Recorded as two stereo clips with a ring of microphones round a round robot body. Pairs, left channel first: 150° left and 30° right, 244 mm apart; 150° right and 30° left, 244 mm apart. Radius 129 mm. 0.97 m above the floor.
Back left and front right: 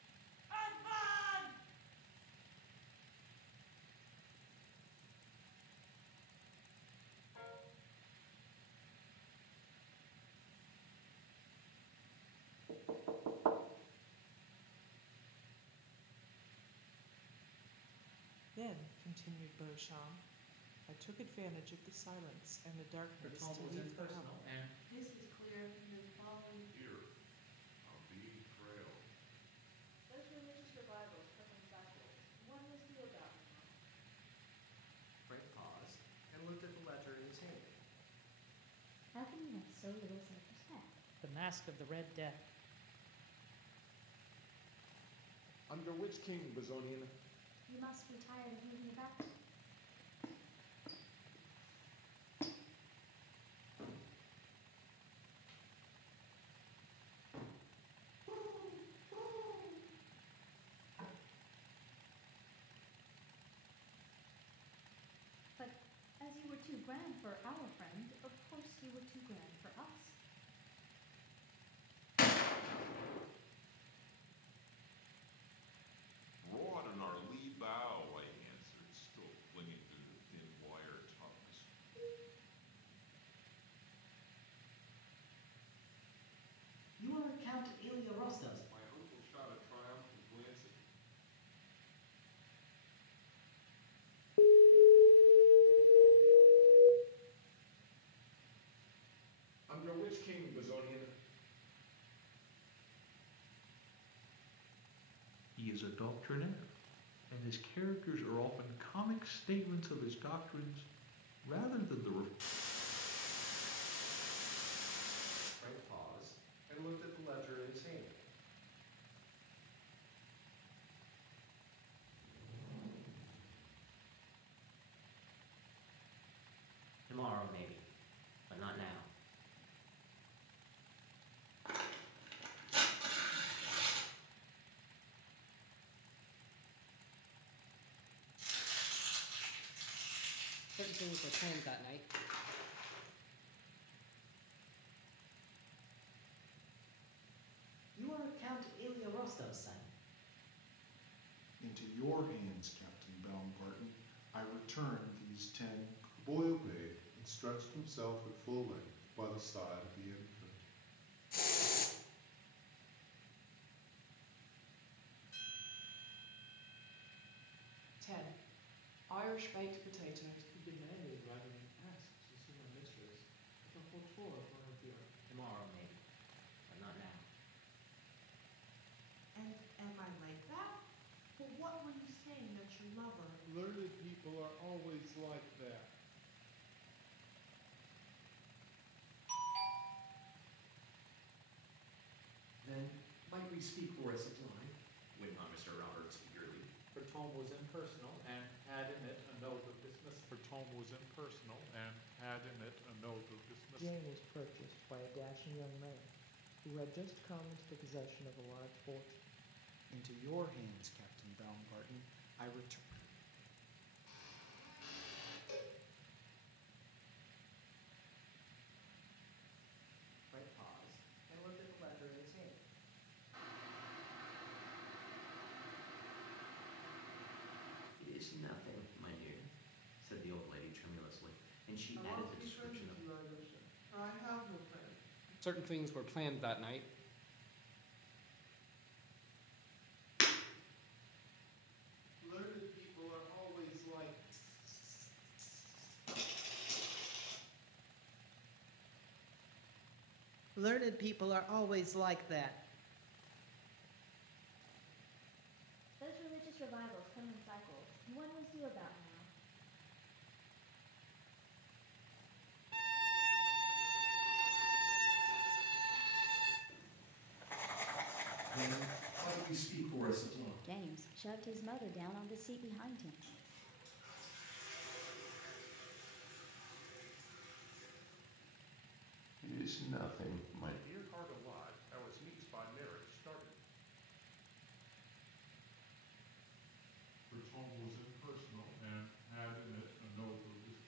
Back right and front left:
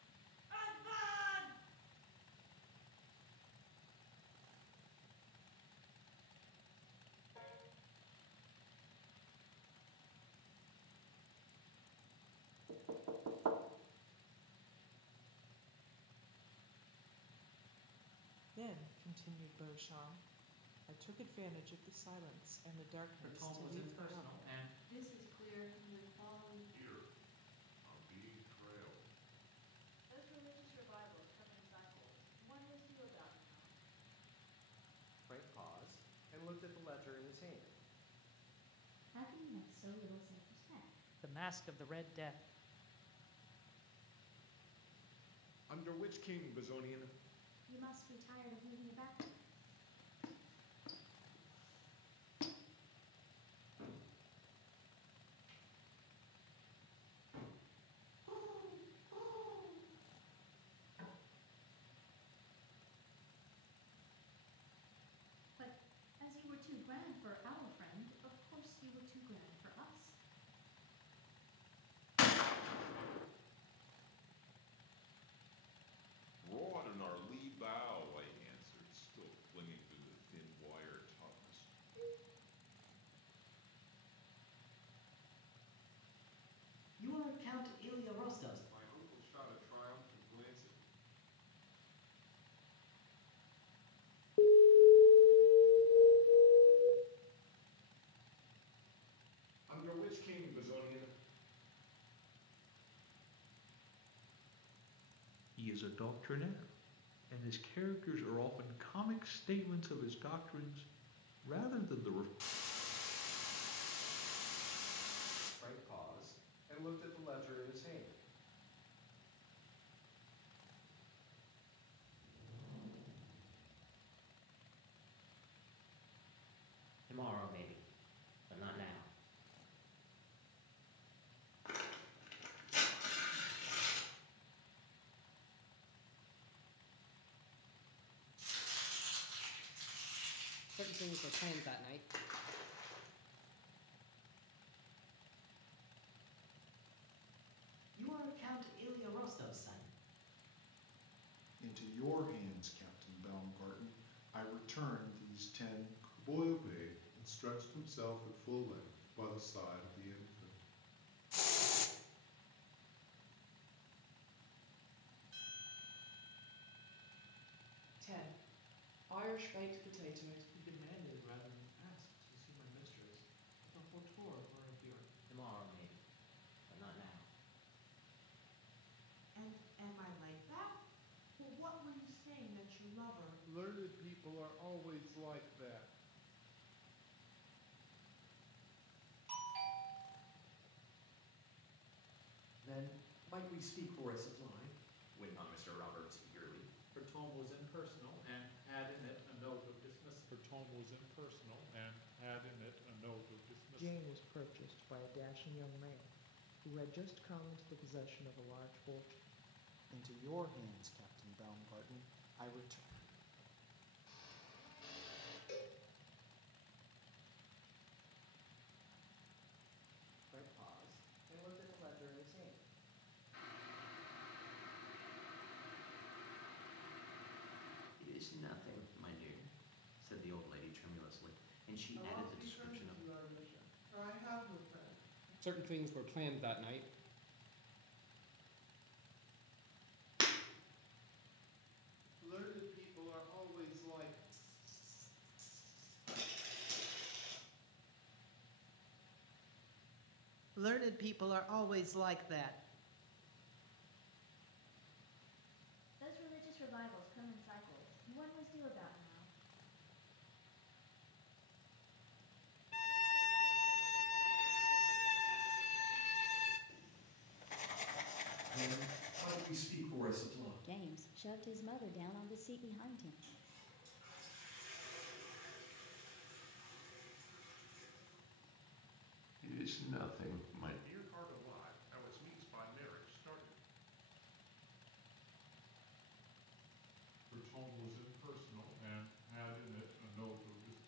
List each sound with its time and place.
0.5 s a shout: 20° right, 2 m
7.3 s a piano: 130° left, 2 m
12.7 s knocking: 5° right, 0.7 m
18.6 s a woman speaking: 5° right, 0.7 m
23.2 s a man speaking: 20° left, 1.5 m
24.9 s a woman speaking: 165° left, 2 m
26.7 s a man speaking: 15° left, 2 m
30.1 s a woman speaking: 40° left, 2.5 m
35.3 s a man speaking: 130° left, 1.0 m
39.1 s a woman speaking: 60° left, 1.0 m
41.2 s a man speaking: 65° right, 0.5 m
45.7 s a man speaking: 140° right, 1.0 m
47.7 s a woman speaking: 10° right, 1.5 m
49.2 s a squeak: 130° right, 0.6 m
53.8 s a cupboard door: 55° left, 2 m
58.3 s a bird: 35° left, 1.6 m
61.0 s knocking: 20° right, 3 m
65.6 s a woman speaking: 65° left, 1.3 m
72.2 s a gunshot: 165° right, 0.5 m
76.4 s a man speaking: 155° left, 1.1 m
82.0 s a cowbell: 75° left, 4 m
87.0 s a man speaking: 170° left, 2.5 m
88.7 s a man speaking: 5° left, 3 m
94.4 s an alarm: 165° left, 0.5 m
99.7 s a man speaking: 15° left, 3 m
105.6 s a man speaking: 175° left, 0.9 m
112.4 s a hiss: 170° right, 1.3 m
115.6 s a man speaking: 75° right, 2.5 m
121.9 s a whoosh: 5° left, 1.5 m
127.1 s a man speaking: 20° right, 1.4 m
131.7 s tearing paper: 95° right, 1.5 m
138.4 s chopping: 5° left, 3.5 m
140.8 s a man speaking: straight behind, 0.7 m
142.1 s a splash: 135° left, 1.2 m
148.0 s a man speaking: 50° left, 2.5 m
151.6 s a man speaking: 175° left, 1.4 m
156.2 s a man speaking: 100° right, 1.5 m
161.3 s a hiss: 155° right, 0.8 m
165.3 s a bell: 70° left, 3.5 m
168.0 s a woman speaking: 25° right, 1.7 m
170.5 s a woman speaking: 140° right, 1.3 m
175.3 s a man speaking: 80° right, 1.2 m
179.3 s a woman speaking: straight ahead, 1.7 m
183.5 s a man speaking: 45° right, 0.7 m
189.3 s a doorbell: 30° left, 3 m
192.6 s a man speaking: 70° right, 2 m
196.9 s a man speaking: 105° right, 1.5 m
200.3 s a man speaking: 65° left, 0.8 m
203.8 s a woman speaking: 140° right, 0.6 m
209.9 s a man speaking: 35° right, 0.7 m
212.9 s a squeak: 140° left, 1.0 m
215.5 s a cowbell: 160° left, 2.0 m
220.3 s a man speaking: 45° right, 1.0 m
223.3 s boiling: 105° right, 1.3 m
228.0 s a man speaking: straight behind, 1.5 m
232.0 s a woman speaking: 25° right, 2.5 m
235.4 s a man speaking: 60° left, 0.7 m
240.2 s breaking glass: 105° left, 1.7 m
242.2 s a man speaking: 120° left, 1.8 m
244.3 s a dropped coin: 85° left, 2.5 m
250.6 s a man speaking: 15° left, 0.5 m
256.0 s a woman speaking: 110° right, 1.1 m
262.7 s a violin: 95° right, 0.7 m
266.7 s writing: 135° right, 0.7 m
268.5 s a man speaking: 95° left, 4 m
270.6 s a woman speaking: 125° right, 0.7 m
273.2 s a toilet flushing: 90° left, 4 m
279.4 s a man speaking: 135° right, 1.5 m
280.8 s a man speaking: 45° left, 1.3 m
287.3 s a man speaking: 80° left, 4 m